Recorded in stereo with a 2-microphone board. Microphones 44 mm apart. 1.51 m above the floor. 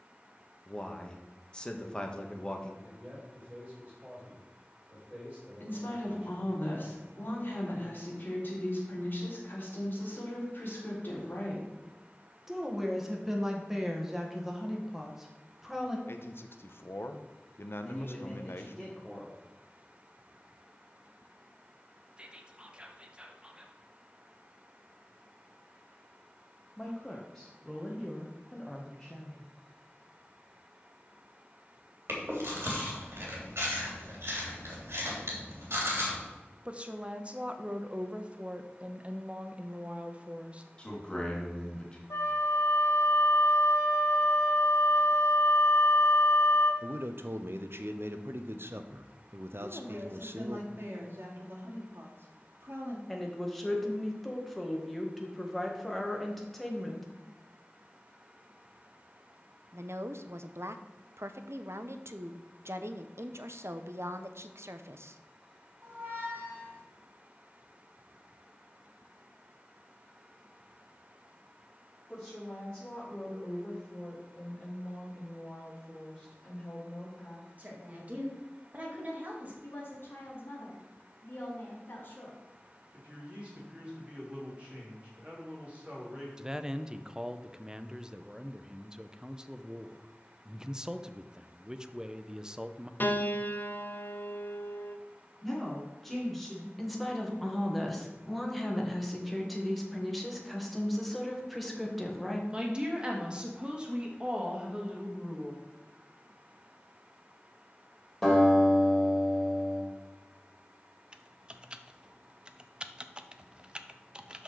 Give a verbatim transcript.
Why? said the five-legged walking. And yet the face was haunting, a face that In spite of all this, long habit has secured to these pernicious customs a sort of prescriptive right. Delawares have been like bears after the honeypots, prowling. eighteen sixty-four, unanimous nomination. My clerks, Roland Ure and Arthur Channing. But Sir Lancelot rode over thwart and endlong in the wild forest. So grand and enmity. The widow told me that she had made a pretty good supper, but without speaking a single word. Like bears after the honeypots, prowling. And it was certainly thoughtful of you to provide for our entertainment. The nose was a black, perfectly rounded tube, jutting an inch or so beyond the cheek surface. But Sir Lancelot rode over thwart and endlong in the wild forest, and held no path. Certainly I do, but I could not help it. He was the child's mother. The old man fell short. If your yeast appears to be a little changed, add a little saleratus. To that end he called the commanders that were under him to a council of war, and consulted with them which way the assault might. No, James should. In spite of all this, long habit has secured to these pernicious customs a sort of prescriptive right. My dear Emma, suppose we all have a little rule.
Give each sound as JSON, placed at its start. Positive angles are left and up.
{"t": 0.7, "sound": "a man speaking", "side_deg": 20, "distance_m": 1.1}
{"t": 2.8, "sound": "a man speaking", "side_deg": -30, "distance_m": 4.5}
{"t": 5.6, "sound": "a woman speaking", "side_deg": 50, "distance_m": 3.5}
{"t": 12.5, "sound": "a woman speaking", "side_deg": -10, "distance_m": 1.7}
{"t": 16.1, "sound": "a man speaking", "side_deg": 60, "distance_m": 0.8}
{"t": 17.8, "sound": "a man speaking", "side_deg": 0, "distance_m": 1.4}
{"t": 22.2, "sound": "whispering", "side_deg": -25, "distance_m": 1.0}
{"t": 26.8, "sound": "a woman speaking", "side_deg": 5, "distance_m": 1.3}
{"t": 32.1, "sound": "chewing", "side_deg": -65, "distance_m": 3.0}
{"t": 36.6, "sound": "a woman speaking", "side_deg": -30, "distance_m": 0.9}
{"t": 40.8, "sound": "a man speaking", "side_deg": 25, "distance_m": 2.5}
{"t": 42.1, "sound": "a flute", "side_deg": 80, "distance_m": 1.1}
{"t": 46.8, "sound": "a man speaking", "side_deg": -60, "distance_m": 0.7}
{"t": 49.6, "sound": "a woman speaking", "side_deg": -60, "distance_m": 2.5}
{"t": 53.1, "sound": "a woman speaking", "side_deg": 5, "distance_m": 1.6}
{"t": 59.7, "sound": "a woman speaking", "side_deg": -75, "distance_m": 0.7}
{"t": 65.8, "sound": "a squeak", "side_deg": -45, "distance_m": 3.5}
{"t": 72.1, "sound": "a woman speaking", "side_deg": 20, "distance_m": 3.0}
{"t": 77.6, "sound": "a woman speaking", "side_deg": -35, "distance_m": 2.5}
{"t": 79.6, "sound": "a woman speaking", "side_deg": 55, "distance_m": 4.0}
{"t": 82.9, "sound": "a man speaking", "side_deg": -25, "distance_m": 3.5}
{"t": 86.4, "sound": "a man speaking", "side_deg": -15, "distance_m": 0.5}
{"t": 93.0, "sound": "a piano", "side_deg": 45, "distance_m": 0.7}
{"t": 95.4, "sound": "a woman speaking", "side_deg": 5, "distance_m": 4.0}
{"t": 96.8, "sound": "a woman speaking", "side_deg": 0, "distance_m": 1.7}
{"t": 102.5, "sound": "a woman speaking", "side_deg": -20, "distance_m": 1.8}
{"t": 108.2, "sound": "a guitar", "side_deg": 10, "distance_m": 3.0}
{"t": 111.1, "sound": "typing on a keyboard", "side_deg": -20, "distance_m": 0.5}